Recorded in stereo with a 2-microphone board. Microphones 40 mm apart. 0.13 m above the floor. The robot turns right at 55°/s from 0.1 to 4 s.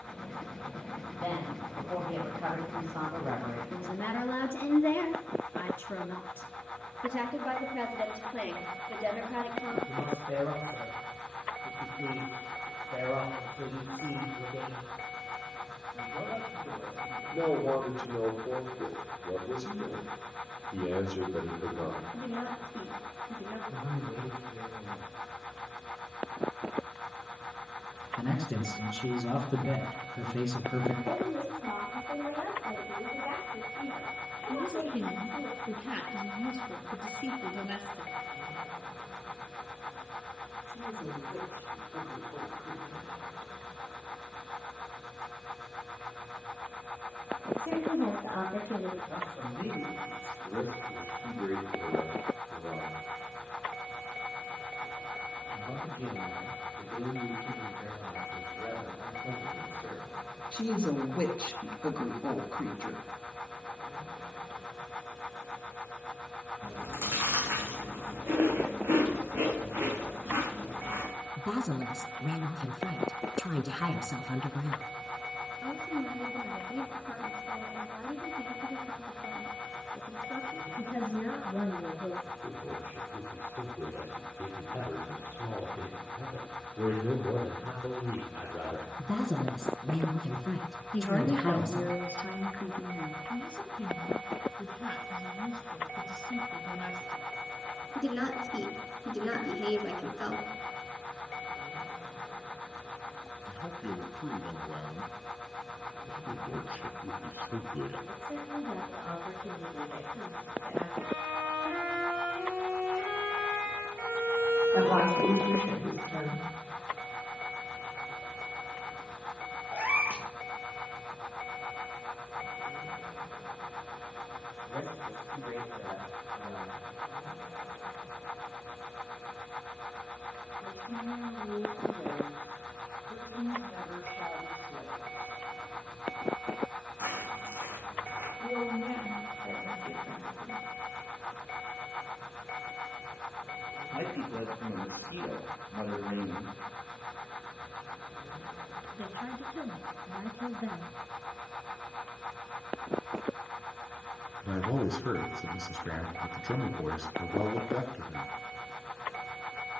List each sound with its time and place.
1.2 s a woman speaking: 135° left, 5 m; by 3.6 s 95° right, 5 m
3.7 s a woman speaking: 50° left (ahead or behind), 1.5 m; by 6.5 s 45° left (ahead or behind), 1.5 m
7.0 s a woman speaking: 25° right (ahead or behind), 3 m
9.9 s a man speaking: 70° right (ahead or behind), 4.5 m
15.9 s a man speaking: 15° left (ahead or behind), 3.5 m
17.3 s a man speaking: 5° right (ahead or behind), 3 m
22.1 s a woman speaking: 55° right (ahead or behind), 3.5 m
23.7 s a man speaking: 80° right, 10 m
28.2 s a man speaking: 5° right (ahead or behind), 2 m
31.0 s a woman speaking: 65° right (ahead or behind), 6 m
34.5 s a woman speaking: 25° right (ahead or behind), 2.5 m
40.7 s a woman speaking: 80° right, 7.5 m
47.5 s a woman speaking: 50° right (ahead or behind), 3 m
49.1 s a man speaking: 80° right, 8 m
50.4 s a man speaking: 80° right, 8 m
55.5 s a man speaking: 65° right (ahead or behind), 10 m
60.5 s a woman speaking: 25° left (ahead or behind), 2 m
66.6 s chewing: 70° right (ahead or behind), 6 m
71.4 s a woman speaking: 15° right (ahead or behind), 1.2 m
75.6 s a woman speaking: 25° right (ahead or behind), 1.5 m
80.8 s a woman speaking: 40° left (ahead or behind), 3 m
82.3 s a man speaking: 55° right (ahead or behind), 3.5 m
89.0 s a woman speaking: 5° right (ahead or behind), 1.9 m
90.9 s a woman speaking: 35° left (ahead or behind), 1.5 m
93.3 s a woman speaking: 20° left (ahead or behind), 2 m
98.0 s a woman speaking: 10° right (ahead or behind), 1.9 m
103.5 s a man speaking: centre (ahead or behind), 1.5 m
106.1 s a man speaking: 30° right (ahead or behind), 1.4 m
108.1 s a woman speaking: 80° right, 7.5 m
111.0 s a violin: 60° right (ahead or behind), 4 m
114.7 s a woman speaking: 70° right (ahead or behind), 5 m
119.7 s a cat meowing: 35° right (ahead or behind), 1.3 m
124.7 s a man speaking: 80° right, 10 m
130.6 s a woman speaking: 70° right (ahead or behind), 7 m
137.0 s footsteps: 55° right (ahead or behind), 9 m
138.4 s a woman speaking: 80° right, 7 m
143.9 s a man speaking: 55° right (ahead or behind), 3.5 m
149.0 s a woman speaking: 45° right (ahead or behind), 1.4 m
154.4 s a man speaking: 5° right (ahead or behind), 1.3 m